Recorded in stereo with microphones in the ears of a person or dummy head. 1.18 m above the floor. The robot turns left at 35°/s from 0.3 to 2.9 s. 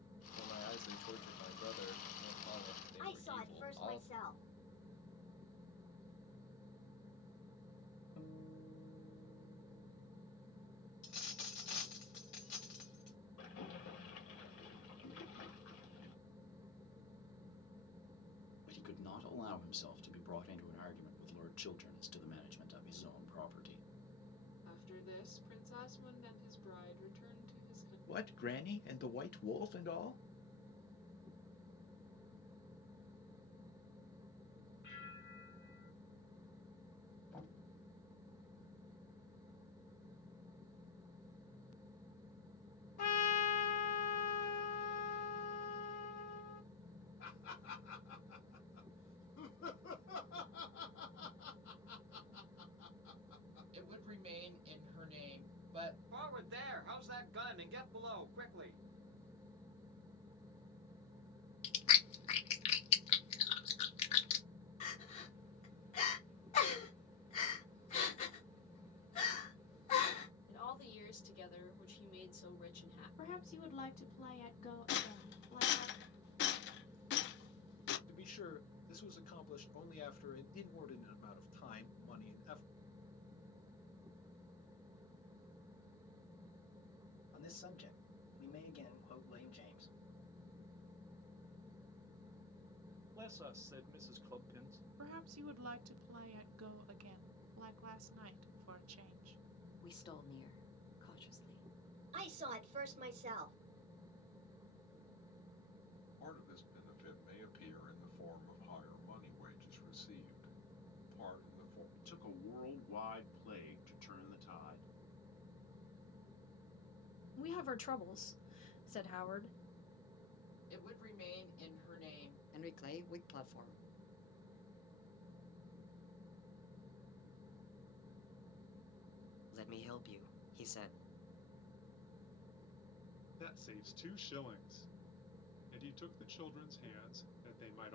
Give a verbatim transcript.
But my Isaac tortured my brother, and Paula. They I saw evil. it first All myself. But he could not allow himself to be brought into an argument with Lord Chiltern as to the management of his own property. After this, Prince Asmund and his bride returned to his country. What, Granny, and the White Wolf and all? It would remain in her name, but... Forward there! How's that gun? And get below, quickly! In all the years together, which he made so rich and happy. Perhaps you would like to play at Go again, like that. To be sure, this was accomplished only after an inordinate amount of time, money, and effort. On this subject, we may again quote William James. Bless us, said Missus Clubkins. Perhaps you would like to play at Go again, like last night, for a change. We stole near, cautiously. I saw it first myself. Part of this benefit may appear in the form of higher money wages received. Part in the form... It took a worldwide plague to turn the tide. We have our troubles, said Howard. It would remain in her name. Henry Clay, Whig Platform. Let me help you, he said. That saves two shillings. And he took the children's hands that they might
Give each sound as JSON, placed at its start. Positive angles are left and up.
{"t": 0.3, "sound": "a man speaking", "azimuth_deg": 130, "distance_m": 0.8}
{"t": 3.0, "sound": "a woman speaking", "side_deg": 30, "distance_m": 1.1}
{"t": 8.2, "sound": "a guitar", "side_deg": 75, "distance_m": 1.4}
{"t": 11.0, "sound": "a dropped coin", "side_deg": 45, "distance_m": 1.2}
{"t": 13.4, "sound": "a splash", "side_deg": 85, "distance_m": 1.2}
{"t": 18.7, "sound": "a man speaking", "side_deg": 80, "distance_m": 1.0}
{"t": 24.6, "sound": "a woman speaking", "side_deg": 70, "distance_m": 2.0}
{"t": 28.1, "sound": "a man speaking", "side_deg": 50, "distance_m": 0.5}
{"t": 34.8, "sound": "a bell", "side_deg": 70, "distance_m": 1.9}
{"t": 37.3, "sound": "knocking", "side_deg": 5, "distance_m": 1.0}
{"t": 43.0, "sound": "a trumpet", "side_deg": 50, "distance_m": 2.5}
{"t": 47.2, "sound": "laughter", "side_deg": 65, "distance_m": 1.6}
{"t": 53.7, "sound": "a woman speaking", "side_deg": -25, "distance_m": 1.3}
{"t": 56.1, "sound": "a woman speaking", "side_deg": -70, "distance_m": 0.9}
{"t": 61.6, "sound": "chewing", "side_deg": 40, "distance_m": 0.6}
{"t": 64.8, "sound": "crying", "side_deg": 35, "distance_m": 1.1}
{"t": 70.5, "sound": "a woman speaking", "side_deg": 45, "distance_m": 1.8}
{"t": 73.2, "sound": "a woman speaking", "side_deg": 35, "distance_m": 1.8}
{"t": 74.9, "sound": "a rattle", "side_deg": 50, "distance_m": 0.5}
{"t": 78.1, "sound": "a man speaking", "side_deg": 40, "distance_m": 0.6}
{"t": 87.3, "sound": "a man speaking", "side_deg": 45, "distance_m": 2.0}
{"t": 93.2, "sound": "a man speaking", "side_deg": -20, "distance_m": 0.5}
{"t": 95.0, "sound": "a woman speaking", "side_deg": -75, "distance_m": 0.5}
{"t": 99.8, "sound": "a woman speaking", "side_deg": 20, "distance_m": 0.8}
{"t": 102.1, "sound": "a woman speaking", "side_deg": -35, "distance_m": 1.0}
{"t": 106.2, "sound": "a man speaking", "side_deg": 45, "distance_m": 1.9}
{"t": 112.0, "sound": "a man speaking", "side_deg": 45, "distance_m": 2.0}
{"t": 117.4, "sound": "a woman speaking", "side_deg": 35, "distance_m": 0.6}
{"t": 120.7, "sound": "a woman speaking", "side_deg": 55, "distance_m": 1.7}
{"t": 122.5, "sound": "a man speaking", "side_deg": 45, "distance_m": 0.5}
{"t": 129.5, "sound": "a man speaking", "side_deg": 75, "distance_m": 0.5}
{"t": 133.4, "sound": "a man speaking", "side_deg": 25, "distance_m": 0.5}